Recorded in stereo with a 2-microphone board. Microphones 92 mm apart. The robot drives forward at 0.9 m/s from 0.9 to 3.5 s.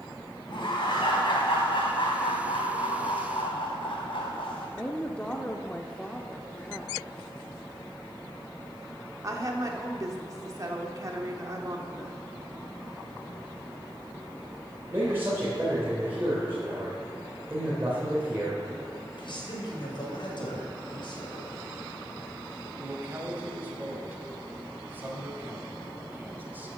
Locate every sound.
0.5 s laughter: 60° left (ahead or behind), 4 m; by 4.7 s 75° left (ahead or behind), 3.5 m
4.8 s a woman speaking: 15° left (ahead or behind), 0.8 m
9.2 s a woman speaking: 40° right (ahead or behind), 1.4 m
14.9 s a man speaking: 25° right (ahead or behind), 2.5 m
19.2 s a man speaking: 65° left (ahead or behind), 3 m
22.8 s a man speaking: 20° right (ahead or behind), 2.5 m